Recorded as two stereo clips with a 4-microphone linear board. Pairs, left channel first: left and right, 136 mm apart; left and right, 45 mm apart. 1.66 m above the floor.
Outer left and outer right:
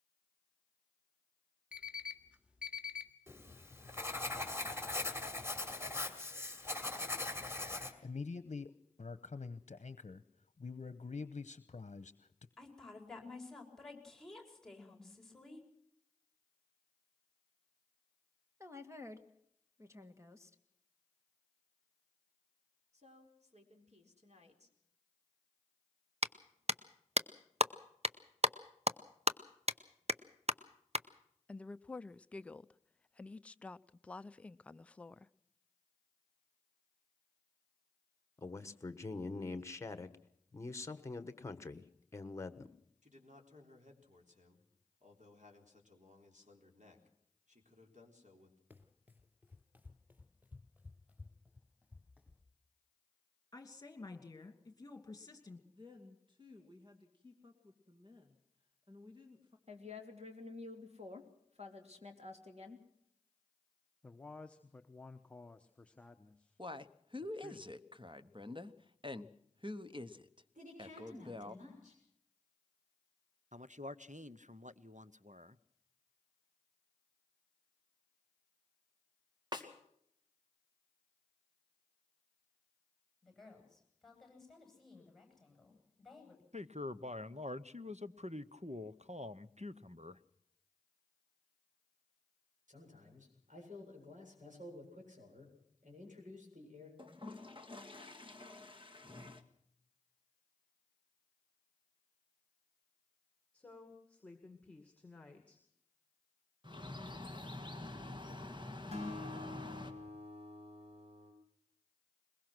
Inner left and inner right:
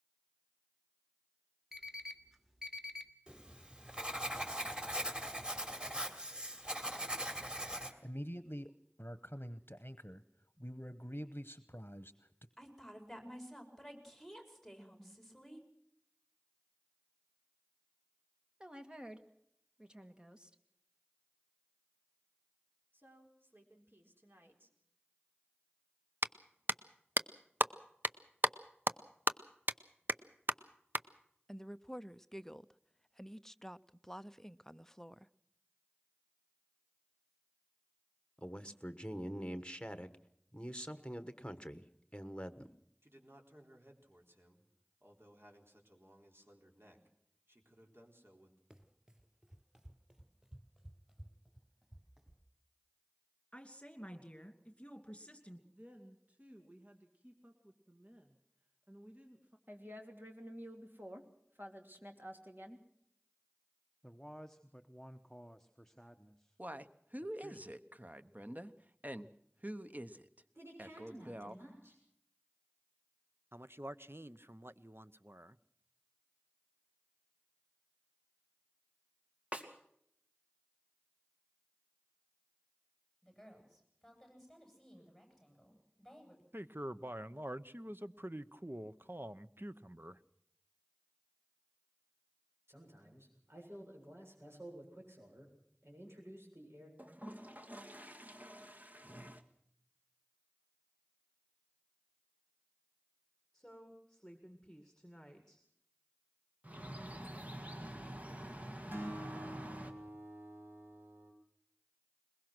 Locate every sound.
1.7 s an alarm clock: 10° right (ahead or behind), 1.6 m
3.3 s writing: 20° right (ahead or behind), 2 m
8.0 s a man speaking: 60° left (ahead or behind), 0.8 m
12.6 s a woman speaking: 5° left (ahead or behind), 4.5 m
18.6 s a woman speaking: 20° right (ahead or behind), 1.8 m
22.9 s a woman speaking: 60° right (ahead or behind), 4 m
26.2 s a clap: 55° right (ahead or behind), 0.7 m
31.5 s a woman speaking: 10° left (ahead or behind), 0.5 m
38.4 s a man speaking: 20° left (ahead or behind), 1.3 m
43.0 s a man speaking: 70° right (ahead or behind), 4 m
48.7 s running footsteps: 15° right (ahead or behind), 1.7 m; by 52.4 s 10° right (ahead or behind), 4 m
53.5 s a woman speaking: 25° left (ahead or behind), 2.5 m
55.7 s a woman speaking: 40° right (ahead or behind), 2 m
59.7 s a woman speaking: 55° right (ahead or behind), 3 m
64.0 s a man speaking: 10° left (ahead or behind), 1.1 m
66.6 s a woman speaking: 40° right (ahead or behind), 1.0 m
70.5 s a woman speaking: 80° right, 6.5 m
73.5 s a man speaking: 70° right (ahead or behind), 0.7 m
79.5 s a snare drum: 35° right (ahead or behind), 2.5 m
83.2 s a woman speaking: centre (ahead or behind), 9.5 m
86.5 s a man speaking: 60° right (ahead or behind), 0.8 m
92.7 s a man speaking: 85° right, 8 m
97.0 s a toilet flushing: 40° right (ahead or behind), 1.5 m
103.5 s a woman speaking: 10° left (ahead or behind), 2 m
106.6 s a bird: 35° right (ahead or behind), 1.7 m
108.9 s a guitar: 55° right (ahead or behind), 5 m